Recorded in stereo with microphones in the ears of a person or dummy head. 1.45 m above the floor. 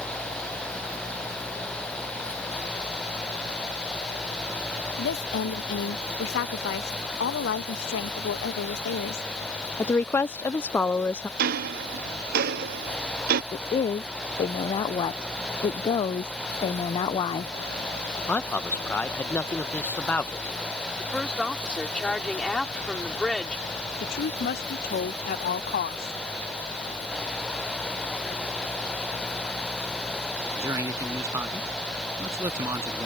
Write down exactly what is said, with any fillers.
This end of aim will sacrifice all the life and strength of whatever this is. At the request of his followers, it is, they know not what. It goes, they know not why. My father's pride had nothing of this about it. The first officer charging aft from the bridge. The truth must be told at all costs. Is there anything in his pocket? Let's lift him onto the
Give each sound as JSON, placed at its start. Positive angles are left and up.
{"t": 5.0, "sound": "a woman speaking", "side_deg": 65}
{"t": 9.8, "sound": "a woman speaking", "side_deg": 15}
{"t": 11.4, "sound": "ticking", "side_deg": -55}
{"t": 13.5, "sound": "a woman speaking", "side_deg": 25}
{"t": 18.3, "sound": "a man speaking", "side_deg": 10}
{"t": 21.0, "sound": "a woman speaking", "side_deg": 5}
{"t": 24.0, "sound": "a woman speaking", "side_deg": 50}
{"t": 30.6, "sound": "a man speaking", "side_deg": -15}